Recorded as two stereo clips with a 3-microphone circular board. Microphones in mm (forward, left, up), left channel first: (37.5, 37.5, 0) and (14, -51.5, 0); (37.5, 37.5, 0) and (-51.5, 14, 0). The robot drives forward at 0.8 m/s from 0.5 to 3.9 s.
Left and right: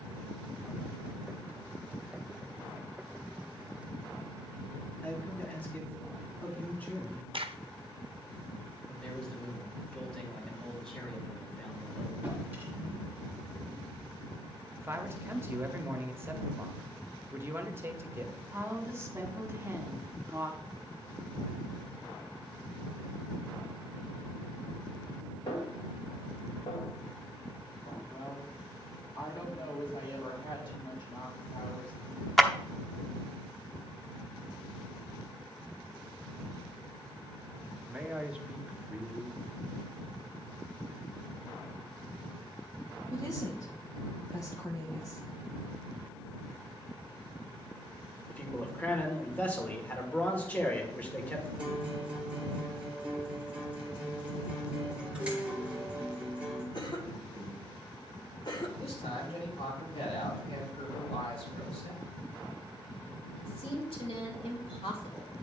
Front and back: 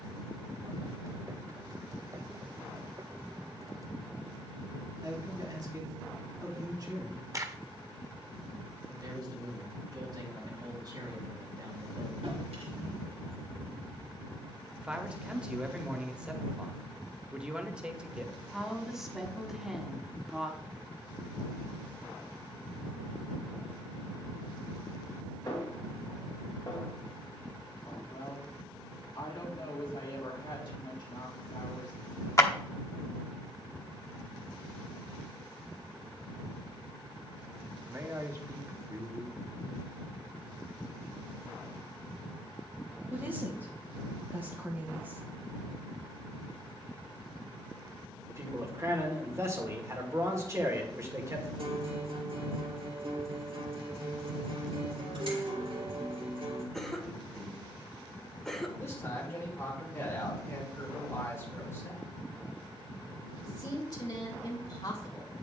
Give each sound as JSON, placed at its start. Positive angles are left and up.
{"t": 5.0, "sound": "a man speaking", "azimuth_deg": 145, "distance_m": 3.5}
{"t": 7.3, "sound": "a crack", "azimuth_deg": -115, "distance_m": 0.6}
{"t": 8.9, "sound": "a man speaking", "azimuth_deg": 155, "distance_m": 4.0}
{"t": 12.2, "sound": "a drawer", "azimuth_deg": -175, "distance_m": 3.0}
{"t": 14.8, "sound": "a man speaking", "azimuth_deg": -100, "distance_m": 1.0}
{"t": 18.5, "sound": "a woman speaking", "azimuth_deg": -85, "distance_m": 1.3}
{"t": 25.5, "sound": "a snare drum", "azimuth_deg": 60, "distance_m": 3.5}
{"t": 28.1, "sound": "a woman speaking", "azimuth_deg": 45, "distance_m": 3.0}
{"t": 32.4, "sound": "a clap", "azimuth_deg": -15, "distance_m": 0.8}
{"t": 37.9, "sound": "a man speaking", "azimuth_deg": -175, "distance_m": 0.9}
{"t": 43.1, "sound": "a woman speaking", "azimuth_deg": 125, "distance_m": 2.5}
{"t": 48.3, "sound": "a man speaking", "azimuth_deg": 145, "distance_m": 1.6}
{"t": 51.6, "sound": "a guitar", "azimuth_deg": 175, "distance_m": 3.0}
{"t": 56.7, "sound": "a cough", "azimuth_deg": 100, "distance_m": 1.7}
{"t": 58.8, "sound": "a man speaking", "azimuth_deg": 75, "distance_m": 4.0}
{"t": 63.4, "sound": "a woman speaking", "azimuth_deg": 60, "distance_m": 3.5}